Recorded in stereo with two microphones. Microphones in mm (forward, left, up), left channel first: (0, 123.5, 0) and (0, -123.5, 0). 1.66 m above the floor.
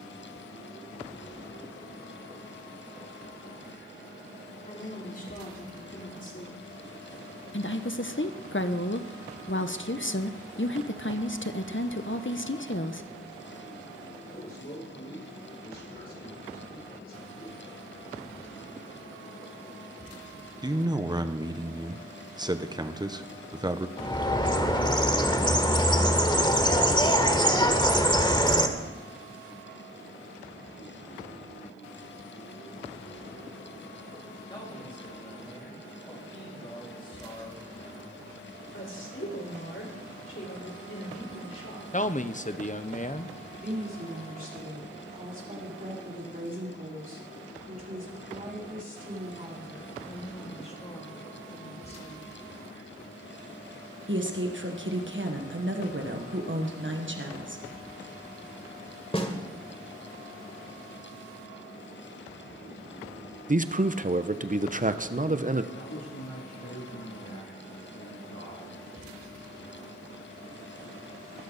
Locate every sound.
4.7 s a woman speaking: 35° left (ahead or behind), 4 m
7.5 s a woman speaking: 50° left (ahead or behind), 0.9 m
14.3 s a man speaking: 40° left (ahead or behind), 7 m
20.6 s a man speaking: 15° right (ahead or behind), 0.9 m
24.0 s a bird: 15° left (ahead or behind), 1.4 m
34.5 s a man speaking: 20° left (ahead or behind), 7.5 m
38.7 s a woman speaking: 55° left (ahead or behind), 5 m
41.9 s a man speaking: 30° left (ahead or behind), 0.8 m
43.6 s a woman speaking: 35° right (ahead or behind), 5 m
50.1 s a woman speaking: 25° left (ahead or behind), 3 m
54.1 s a woman speaking: 50° right (ahead or behind), 1.7 m
59.1 s a snare drum: 25° left (ahead or behind), 1.9 m
63.5 s a man speaking: 30° right (ahead or behind), 0.8 m
65.7 s a man speaking: 80° left, 2.5 m